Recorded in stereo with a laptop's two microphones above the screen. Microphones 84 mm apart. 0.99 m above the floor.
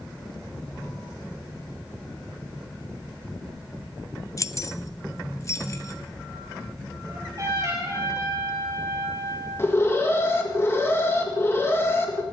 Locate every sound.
4.4 s keys jangling: 40° left (ahead or behind), 0.5 m; by 6.0 s 35° left (ahead or behind), 1.5 m
7.1 s a trumpet: 35° right (ahead or behind), 5 m
9.6 s an alarm: 30° left (ahead or behind), 2 m